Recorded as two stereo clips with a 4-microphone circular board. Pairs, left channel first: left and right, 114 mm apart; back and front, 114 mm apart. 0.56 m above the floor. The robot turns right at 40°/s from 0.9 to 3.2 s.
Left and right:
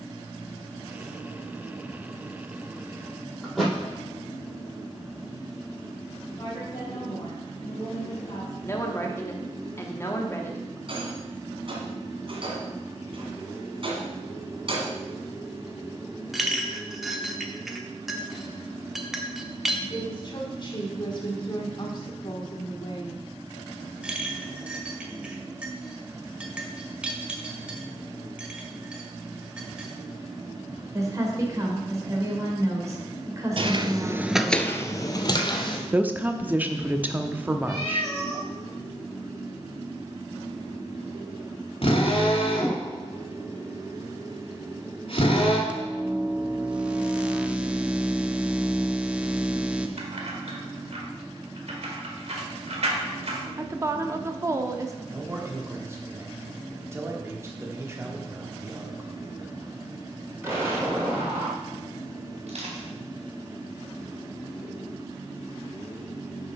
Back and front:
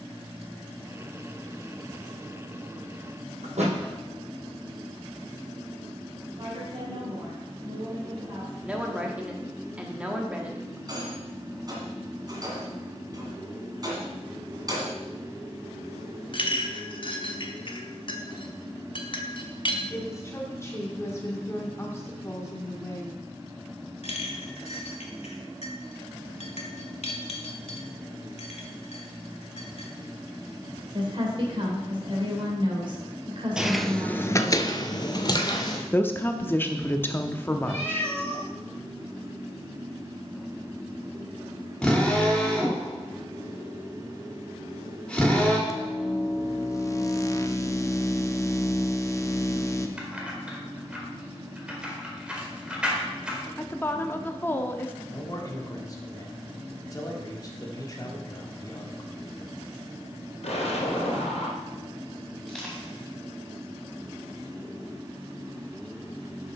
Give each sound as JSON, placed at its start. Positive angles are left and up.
{"t": 3.4, "sound": "a thud", "azimuth_deg": 0, "distance_m": 4.0}
{"t": 6.4, "sound": "a woman speaking", "azimuth_deg": 40, "distance_m": 2.5}
{"t": 8.6, "sound": "a woman speaking", "azimuth_deg": 65, "distance_m": 1.1}
{"t": 10.9, "sound": "a rattle", "azimuth_deg": -55, "distance_m": 2.0}
{"t": 16.3, "sound": "a clink", "azimuth_deg": 180, "distance_m": 0.9}
{"t": 19.9, "sound": "a woman speaking", "azimuth_deg": 120, "distance_m": 1.3}
{"t": 24.0, "sound": "a clink", "azimuth_deg": -170, "distance_m": 1.3}
{"t": 30.9, "sound": "a woman speaking", "azimuth_deg": -35, "distance_m": 2.5}
{"t": 33.6, "sound": "footsteps", "azimuth_deg": -85, "distance_m": 0.8}
{"t": 35.9, "sound": "a woman speaking", "azimuth_deg": -140, "distance_m": 0.6}
{"t": 37.7, "sound": "a cat meowing", "azimuth_deg": -20, "distance_m": 4.0}
{"t": 41.8, "sound": "a drill", "azimuth_deg": 100, "distance_m": 1.9}
{"t": 45.7, "sound": "a microwave", "azimuth_deg": -160, "distance_m": 0.6}
{"t": 50.0, "sound": "keys jangling", "azimuth_deg": -80, "distance_m": 1.6}
{"t": 53.6, "sound": "a woman speaking", "azimuth_deg": -125, "distance_m": 0.7}
{"t": 55.1, "sound": "a man speaking", "azimuth_deg": -145, "distance_m": 1.3}
{"t": 60.4, "sound": "an explosion", "azimuth_deg": -160, "distance_m": 3.0}
{"t": 62.5, "sound": "crushing", "azimuth_deg": -95, "distance_m": 4.0}